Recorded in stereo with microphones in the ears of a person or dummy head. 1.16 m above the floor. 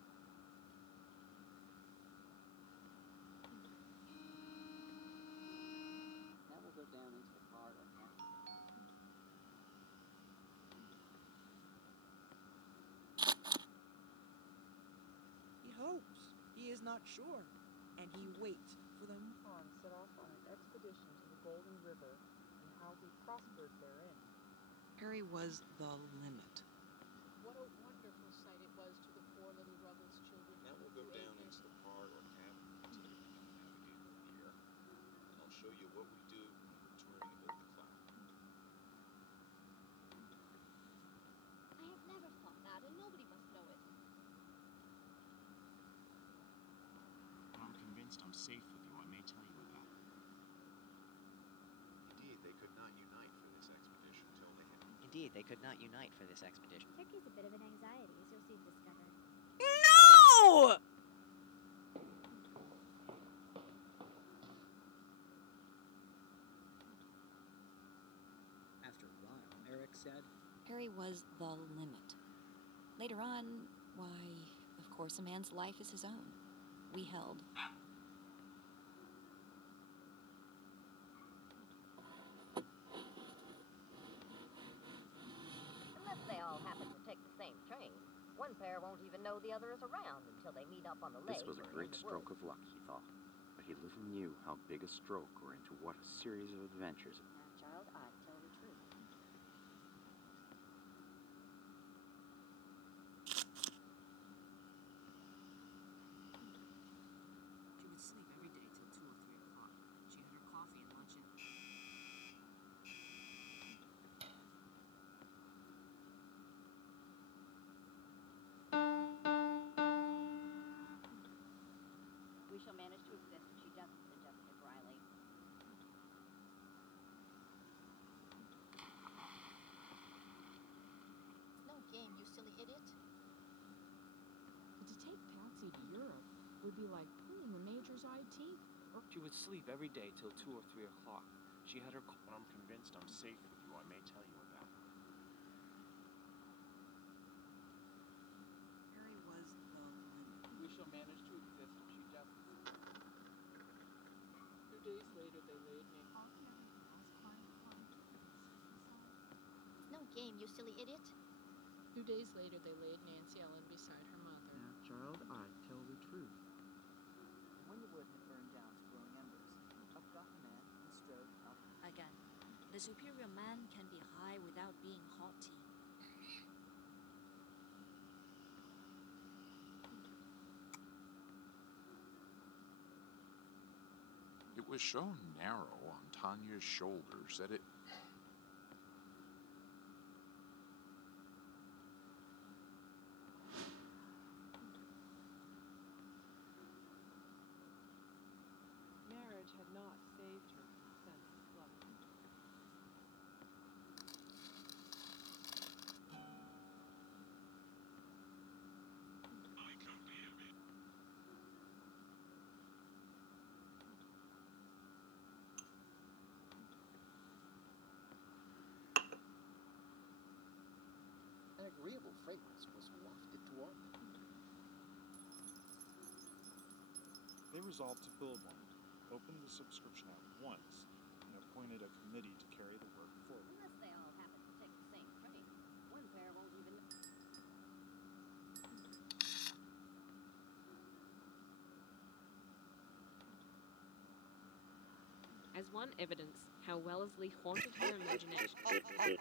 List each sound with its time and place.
4.1 s a violin: 45° left (ahead or behind)
6.5 s a man speaking: 20° right (ahead or behind)
8.2 s a doorbell: 70° right (ahead or behind)
13.2 s scissors: 20° right (ahead or behind)
15.6 s a woman speaking: 55° right (ahead or behind)
19.4 s a woman speaking: 30° left (ahead or behind)
25.0 s a woman speaking: 65° right (ahead or behind)
27.4 s a woman speaking: 20° left (ahead or behind)
30.6 s a man speaking: 60° left (ahead or behind)
37.2 s frying: 20° right (ahead or behind)
41.8 s a woman speaking: 30° left (ahead or behind)
47.5 s a man speaking: 35° left (ahead or behind)
52.1 s a man speaking: 80° right
55.0 s a man speaking: 30° left (ahead or behind)
56.9 s a woman speaking: 50° left (ahead or behind)
59.6 s a shout: 50° left (ahead or behind)
62.0 s footsteps: 35° right (ahead or behind); by 64.7 s 25° right (ahead or behind)
68.8 s a man speaking: 65° left (ahead or behind)
70.7 s a woman speaking: 30° right (ahead or behind)
77.5 s a dog barking: centre (ahead or behind)
82.0 s cutlery clinking: 20° right (ahead or behind)
86.0 s a woman speaking: 5° left (ahead or behind)
91.3 s a man speaking: 5° right (ahead or behind)
97.3 s a woman speaking: 20° left (ahead or behind)
103.3 s scissors: 65° right (ahead or behind)
107.8 s a man speaking: 60° right (ahead or behind)
111.4 s an alarm: 45° left (ahead or behind)
114.2 s a door slam: 35° right (ahead or behind)
118.7 s a piano: 70° left (ahead or behind)
122.5 s a woman speaking: 10° left (ahead or behind)
128.7 s a splash: 5° right (ahead or behind)
131.6 s a woman speaking: 20° left (ahead or behind)
134.8 s a woman speaking: 70° right (ahead or behind)
139.1 s a man speaking: 10° right (ahead or behind)
142.3 s a man speaking: 5° right (ahead or behind)
148.9 s a woman speaking: 65° right (ahead or behind)
150.6 s a woman speaking: 30° left (ahead or behind)
152.7 s a dropped coin: 65° right (ahead or behind)
154.7 s a woman speaking: 5° left (ahead or behind)
156.1 s a woman speaking: 70° right (ahead or behind)
159.8 s a woman speaking: 5° left (ahead or behind)
161.9 s a woman speaking: 70° right (ahead or behind)
164.5 s a woman speaking: centre (ahead or behind)
167.6 s a man speaking: 15° right (ahead or behind)
171.8 s a woman speaking: 55° left (ahead or behind)
176.0 s a cat meowing: 40° right (ahead or behind)
180.7 s tapping: 65° left (ahead or behind)
184.6 s a man speaking: 70° left (ahead or behind)
187.8 s a sneeze: 20° left (ahead or behind)
193.4 s a whoosh: 80° right
199.0 s a woman speaking: 5° right (ahead or behind)
204.0 s crushing: 20° left (ahead or behind)
206.1 s a guitar: 30° right (ahead or behind)
209.6 s whispering: 65° right (ahead or behind)
215.6 s dishes clattering: 50° right (ahead or behind)
221.6 s a man speaking: 25° right (ahead or behind)
225.1 s keys jangling: 80° right
227.5 s a man speaking: 35° right (ahead or behind)
233.5 s a woman speaking: 50° right (ahead or behind)
236.9 s a bell: 75° right (ahead or behind)
239.1 s a camera shutter: 60° left (ahead or behind)
245.5 s a woman speaking: 35° left (ahead or behind)
247.5 s laughter: 40° right (ahead or behind)